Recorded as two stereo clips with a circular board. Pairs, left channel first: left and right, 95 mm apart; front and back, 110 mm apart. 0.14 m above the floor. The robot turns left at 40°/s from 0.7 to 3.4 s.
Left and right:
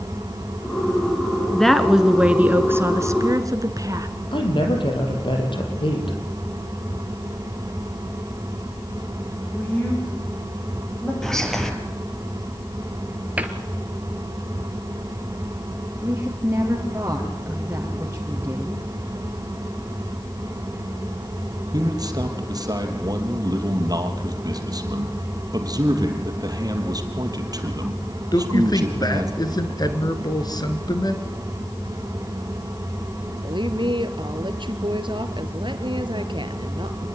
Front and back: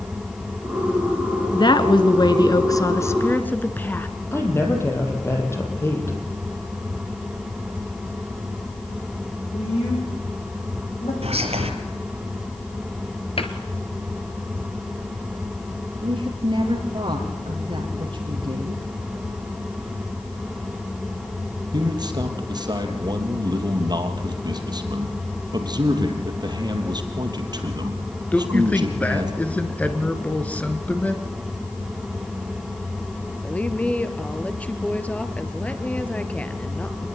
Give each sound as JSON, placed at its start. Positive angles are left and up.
{"t": 1.5, "sound": "a woman speaking", "azimuth_deg": 10, "distance_m": 1.9}
{"t": 4.3, "sound": "a woman speaking", "azimuth_deg": 65, "distance_m": 5.0}
{"t": 9.5, "sound": "a woman speaking", "azimuth_deg": 20, "distance_m": 9.5}
{"t": 11.2, "sound": "whispering", "azimuth_deg": 175, "distance_m": 4.0}
{"t": 13.4, "sound": "a cupboard door", "azimuth_deg": -15, "distance_m": 2.0}
{"t": 16.0, "sound": "a woman speaking", "azimuth_deg": -150, "distance_m": 3.0}
{"t": 21.7, "sound": "a man speaking", "azimuth_deg": -135, "distance_m": 3.5}
{"t": 28.3, "sound": "a man speaking", "azimuth_deg": 70, "distance_m": 2.5}
{"t": 33.4, "sound": "a woman speaking", "azimuth_deg": -75, "distance_m": 2.0}